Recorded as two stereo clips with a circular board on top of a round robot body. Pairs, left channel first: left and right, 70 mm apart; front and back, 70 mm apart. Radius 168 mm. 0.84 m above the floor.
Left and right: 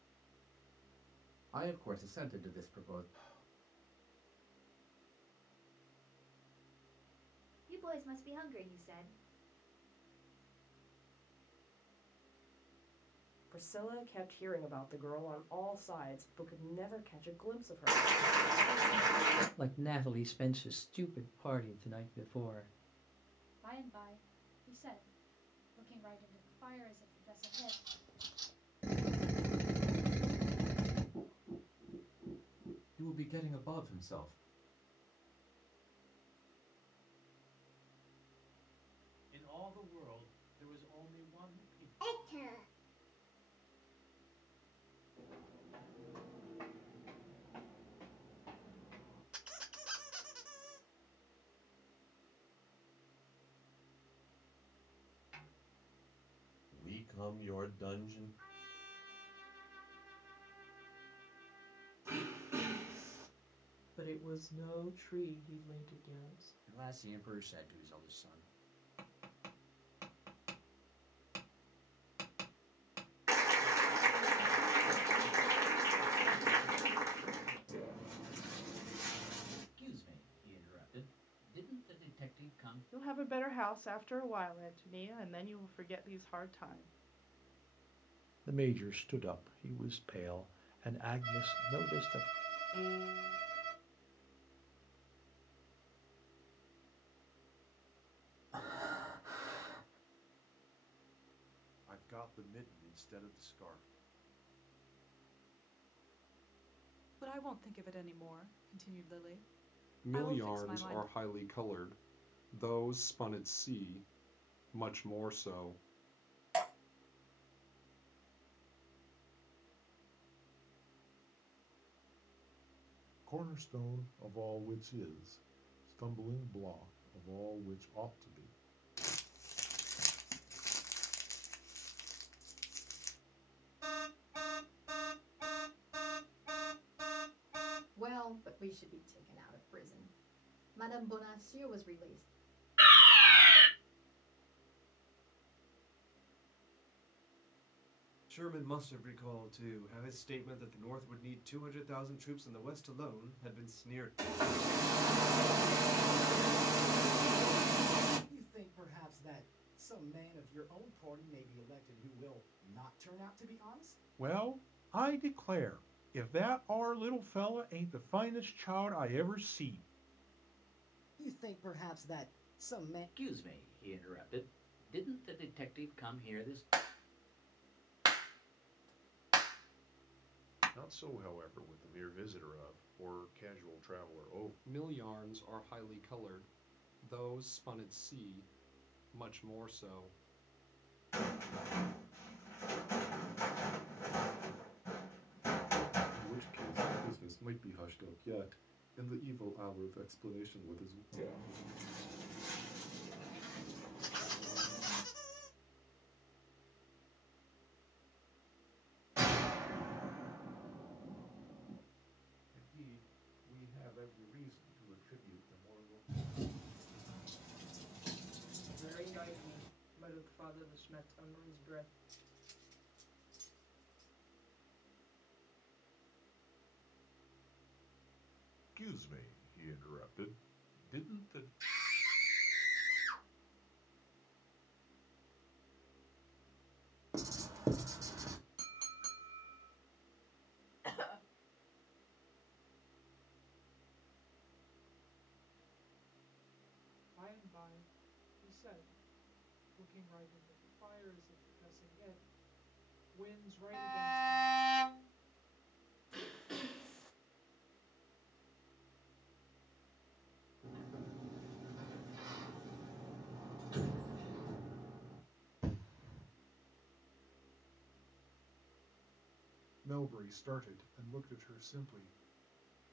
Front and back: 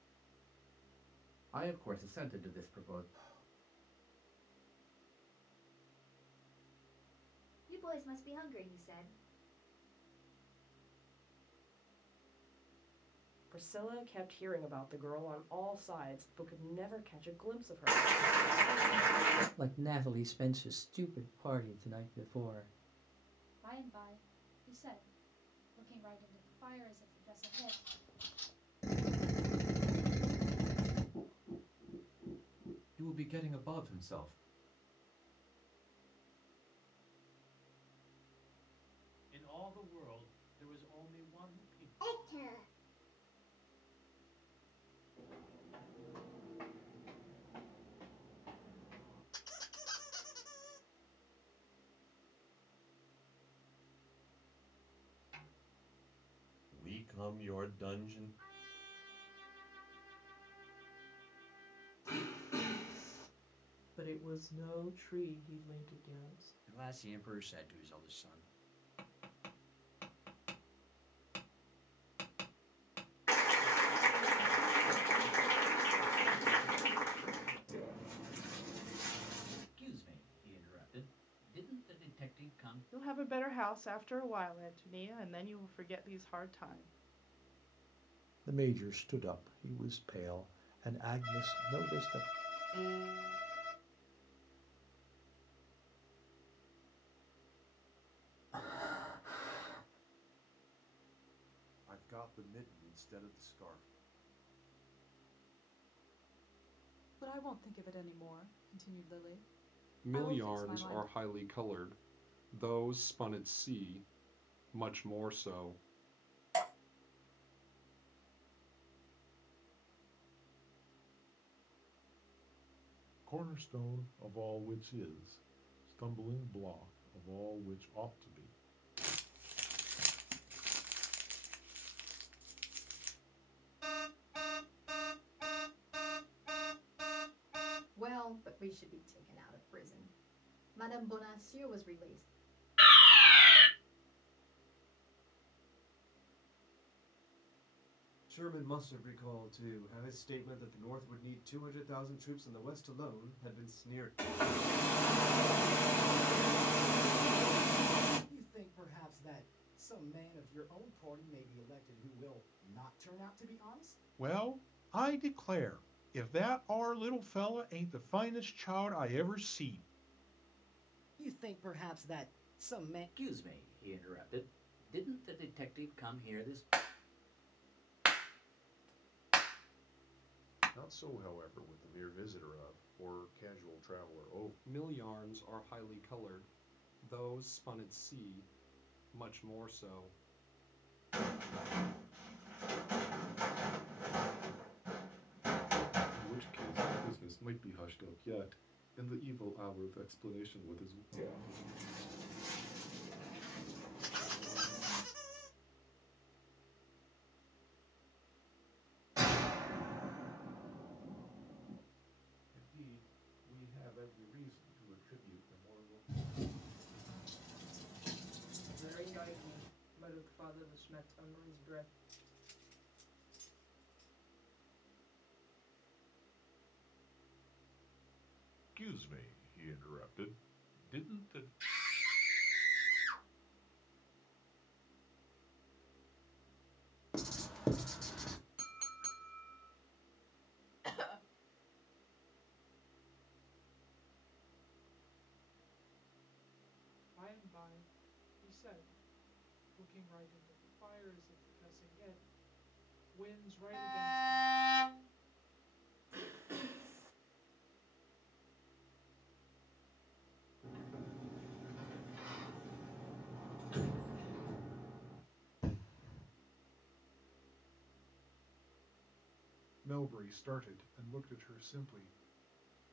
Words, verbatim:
I of course assented to this proposal. You boys must be hungry, he said. Priscilla kept hearing about the girl on all sides, but could never catch a glimpse of her. Like Natalie Spencer's stupid party the night before. By and by, he said, looking right into the fire as if to guess ahead. He will be getting above himself. In all the world, there was only one who Etta. We come your dungeon. But it was no tree he leaned against. And last the Emperor said to his eldest son, Excuse me, he interrupted. Didn't the detective come? You'll have a better house after a while, Antonia, and then you will forget these hard times. The Major stood up. He was pale, and Agnes noticed that... I've got the mitten instead of the scarf. But I won't think of it anymore, continued Lily. Mill yarns are highly colored. Those spun at sea, much more so. Cornerstone of all which is, stumbling block of all which ought to be. Well, but we should be taken out of prison. Madame Bonacieux was released. Sherman must have recalled, too, how his statement that the North would need two hundred thousand troops in the West alone had been sneered. You think perhaps that some man of your own party may be elected who will not turn out to be honest? Well, I declare, if that our little fella ain't the finest child I ever seen. You think perhaps that some man... Excuse me, he interrupted. Didn't the detective come here this... Not so, however, with the mere visitor of, or casual traveler over. Mill yarns are highly colored. Those spun at sea, much more so. In which case, the business might be hushed up yet, and the evil hour of explanation with his... Yeah. Indeed, we have every reason to attribute the more... Very likely, muttered Father De Smet under his breath. Excuse me, he interrupted. Didn't the... By and by, he said, looking right into the fire as if addressing it, winds right against him. Melbury started and looked at her simply.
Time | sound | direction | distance
1.5 | a man speaking | 120° right | 0.7 m
3.1 | whispering | 165° left | 0.7 m
7.7 | a woman speaking | 35° right | 0.9 m
13.5 | a woman speaking | 120° left | 0.9 m
17.9 | a clap | 120° right | 1.3 m
19.6 | a man speaking | 160° left | 0.5 m
23.6 | a woman speaking | 150° right | 1.3 m
27.4 | a bird | 65° right | 0.6 m
28.8 | a drill | 30° right | 1.4 m
31.1 | tapping | 20° right | 1.4 m
33.0 | a man speaking | 100° left | 0.9 m
39.3 | a man speaking | 70° right | 1.5 m
42.0 | a child speaking | 5° left | 0.6 m
45.2 | footsteps | 90° right | 1.5 m
49.3 | a squeak | 15° right | 0.7 m
55.3 | a snare drum | 170° right | 0.8 m
56.7 | a man speaking | 95° left | 0.7 m
58.4 | a trumpet | 160° right | 1.6 m
62.0 | throat clearing | 45° right | 0.9 m
64.0 | a woman speaking | 50° left | 0.6 m
66.7 | a man speaking | 90° right | 0.7 m
69.0 | tapping | 55° right | 1.3 m
73.3 | a clap | 50° right | 1.1 m
77.7 | footsteps | 80° right | 1.4 m
79.8 | a man speaking | 105° right | 1.6 m
82.9 | a woman speaking | 50° left | 0.6 m
88.5 | a man speaking | 155° right | 0.5 m
91.2 | a violin | 110° right | 1.6 m
92.7 | a piano | 95° left | 0.6 m
98.5 | breathing | 55° right | 1.1 m
101.9 | a man speaking | 165° right | 0.8 m
107.2 | a woman speaking | 5° left | 0.5 m
110.0 | a man speaking | 125° left | 0.6 m
116.5 | dripping | 165° right | 1.7 m
123.3 | a man speaking | 120° right | 0.6 m
129.0 | crumpling | 120° left | 0.6 m
133.8 | an alarm | 90° right | 2 m
138.0 | a woman speaking | 100° right | 1.7 m
142.8 | a fire alarm | 95° right | 1.7 m
148.3 | a man speaking | straight ahead | 0.8 m
154.2 | a hair dryer | 60° right | 1.0 m
158.3 | a man speaking | 45° right | 1.2 m
164.2 | a man speaking | 75° right | 0.5 m
171.2 | a man speaking | 105° left | 0.5 m
173.2 | a man speaking | 155° left | 0.9 m
176.7 | a clap | 105° right | 0.6 m
180.8 | a man speaking | 15° right | 0.6 m
184.7 | a man speaking | 30° right | 0.8 m
191.1 | a rattle | 125° left | 1.3 m
196.1 | a man speaking | 65° right | 1.0 m
201.1 | footsteps | 115° left | 1.2 m
204.0 | a squeak | 110° left | 0.7 m
209.2 | a gunshot | 140° right | 1.2 m
212.5 | a man speaking | 140° right | 1.5 m
216.1 | running footsteps | 15° right | 1.4 m
218.7 | a woman speaking | 150° right | 1.3 m
222.1 | keys jangling | 75° right | 1.3 m
228.8 | a man speaking | 60° left | 0.6 m
231.6 | a scream | 110° right | 1.5 m
237.1 | writing | 80° right | 0.8 m
238.6 | a clink | 105° right | 0.5 m
240.8 | a cough | 75° left | 0.8 m
247.2 | a woman speaking | 80° right | 1.4 m
253.7 | a violin | 165° right | 1.4 m
256.1 | throat clearing | 170° left | 0.6 m
260.6 | a sliding door | 110° right | 0.9 m
265.6 | an explosion | 35° right | 1.0 m
269.8 | a man speaking | 115° right | 0.9 m